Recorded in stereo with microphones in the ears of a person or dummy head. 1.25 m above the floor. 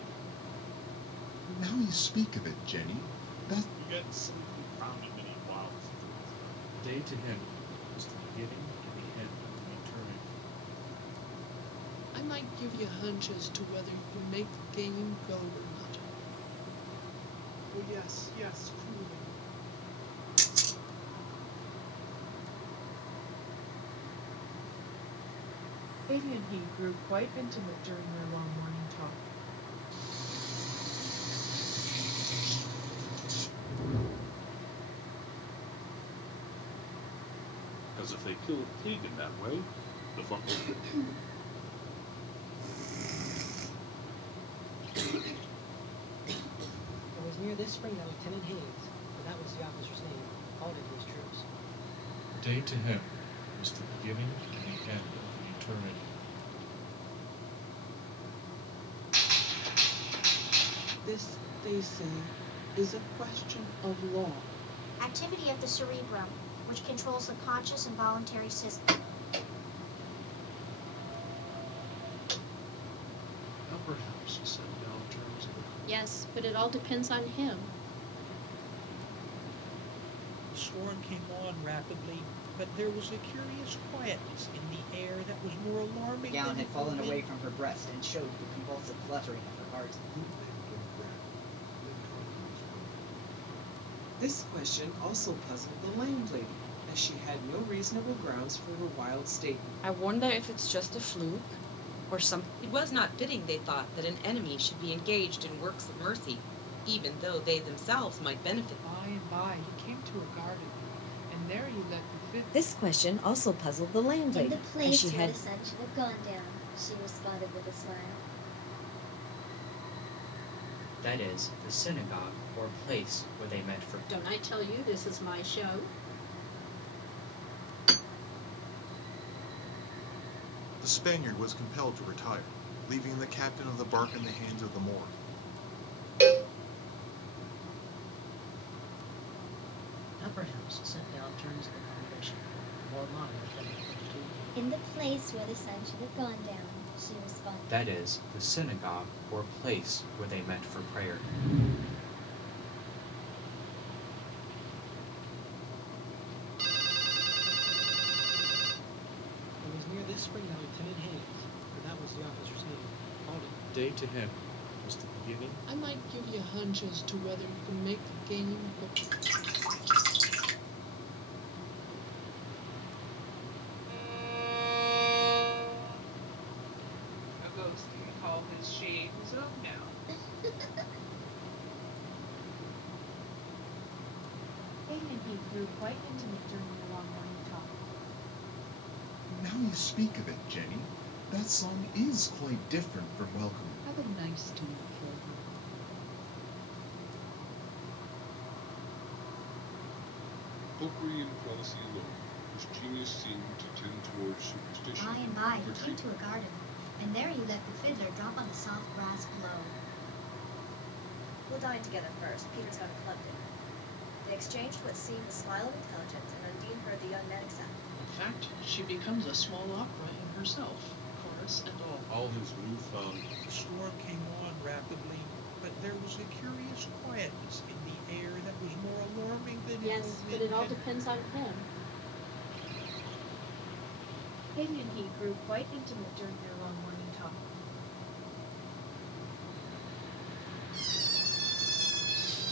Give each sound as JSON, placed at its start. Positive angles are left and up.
{"t": 1.5, "sound": "a man speaking", "side_deg": 20, "distance_m": 0.7}
{"t": 3.8, "sound": "a man speaking", "side_deg": -65, "distance_m": 1.0}
{"t": 6.7, "sound": "a man speaking", "side_deg": -60, "distance_m": 1.7}
{"t": 12.1, "sound": "a woman speaking", "side_deg": 55, "distance_m": 0.6}
{"t": 17.7, "sound": "a woman speaking", "side_deg": -60, "distance_m": 1.7}
{"t": 20.4, "sound": "a camera shutter", "side_deg": -70, "distance_m": 1.4}
{"t": 26.1, "sound": "a woman speaking", "side_deg": -55, "distance_m": 1.6}
{"t": 29.9, "sound": "frying", "side_deg": -20, "distance_m": 1.0}
{"t": 33.6, "sound": "a whoosh", "side_deg": 25, "distance_m": 1.3}
{"t": 38.0, "sound": "a man speaking", "side_deg": 20, "distance_m": 0.8}
{"t": 40.5, "sound": "a cough", "side_deg": -50, "distance_m": 0.6}
{"t": 47.1, "sound": "a man speaking", "side_deg": 15, "distance_m": 0.8}
{"t": 52.3, "sound": "a man speaking", "side_deg": -45, "distance_m": 1.9}
{"t": 59.1, "sound": "a gunshot", "side_deg": -45, "distance_m": 1.5}
{"t": 61.1, "sound": "a woman speaking", "side_deg": -20, "distance_m": 1.2}
{"t": 65.0, "sound": "a woman speaking", "side_deg": 75, "distance_m": 1.1}
{"t": 68.9, "sound": "a pop", "side_deg": -45, "distance_m": 1.9}
{"t": 73.6, "sound": "a man speaking", "side_deg": 50, "distance_m": 1.5}
{"t": 75.9, "sound": "a woman speaking", "side_deg": -40, "distance_m": 0.6}
{"t": 80.5, "sound": "a man speaking", "side_deg": -40, "distance_m": 0.5}
{"t": 86.2, "sound": "a man speaking", "side_deg": -25, "distance_m": 0.9}
{"t": 90.1, "sound": "a man speaking", "side_deg": -50, "distance_m": 1.8}
{"t": 94.2, "sound": "a woman speaking", "side_deg": -50, "distance_m": 1.2}
{"t": 99.8, "sound": "a woman speaking", "side_deg": 5, "distance_m": 0.7}
{"t": 102.6, "sound": "a woman speaking", "side_deg": 25, "distance_m": 0.8}
{"t": 108.8, "sound": "a woman speaking", "side_deg": -45, "distance_m": 0.9}
{"t": 112.5, "sound": "a woman speaking", "side_deg": 35, "distance_m": 0.5}
{"t": 114.3, "sound": "a woman speaking", "side_deg": -40, "distance_m": 1.4}
{"t": 121.0, "sound": "a man speaking", "side_deg": 40, "distance_m": 1.2}
{"t": 124.1, "sound": "a woman speaking", "side_deg": 70, "distance_m": 1.0}
{"t": 127.9, "sound": "hammering", "side_deg": -60, "distance_m": 1.5}
{"t": 130.8, "sound": "a man speaking", "side_deg": 80, "distance_m": 0.6}
{"t": 136.2, "sound": "a cowbell", "side_deg": -15, "distance_m": 0.6}
{"t": 140.2, "sound": "a man speaking", "side_deg": -5, "distance_m": 1.3}
{"t": 144.6, "sound": "a woman speaking", "side_deg": -30, "distance_m": 0.8}
{"t": 147.7, "sound": "a man speaking", "side_deg": -15, "distance_m": 0.9}
{"t": 151.2, "sound": "a whoosh", "side_deg": -55, "distance_m": 1.8}
{"t": 156.6, "sound": "a ringtone", "side_deg": -40, "distance_m": 1.2}
{"t": 159.6, "sound": "a man speaking", "side_deg": -10, "distance_m": 0.6}
{"t": 163.6, "sound": "a man speaking", "side_deg": 35, "distance_m": 0.6}
{"t": 165.7, "sound": "a woman speaking", "side_deg": -25, "distance_m": 0.7}
{"t": 169.0, "sound": "dripping", "side_deg": -30, "distance_m": 1.0}
{"t": 173.9, "sound": "a violin", "side_deg": -45, "distance_m": 0.6}
{"t": 177.4, "sound": "a woman speaking", "side_deg": -55, "distance_m": 1.6}
{"t": 180.1, "sound": "a giggle", "side_deg": -55, "distance_m": 1.1}
{"t": 184.9, "sound": "a woman speaking", "side_deg": -20, "distance_m": 1.2}
{"t": 189.3, "sound": "a man speaking", "side_deg": 45, "distance_m": 0.8}
{"t": 193.8, "sound": "a woman speaking", "side_deg": -55, "distance_m": 0.6}
{"t": 200.8, "sound": "a man speaking", "side_deg": -20, "distance_m": 1.2}
{"t": 205.0, "sound": "a woman speaking", "side_deg": -75, "distance_m": 1.5}
{"t": 211.5, "sound": "a woman speaking", "side_deg": 50, "distance_m": 1.3}
{"t": 218.0, "sound": "a woman speaking", "side_deg": 35, "distance_m": 1.6}
{"t": 222.1, "sound": "a man speaking", "side_deg": -60, "distance_m": 1.7}
{"t": 223.4, "sound": "a man speaking", "side_deg": -50, "distance_m": 0.7}
{"t": 229.8, "sound": "a woman speaking", "side_deg": -30, "distance_m": 1.1}
{"t": 234.6, "sound": "a woman speaking", "side_deg": -10, "distance_m": 1.1}
{"t": 240.7, "sound": "a squeak", "side_deg": -45, "distance_m": 1.6}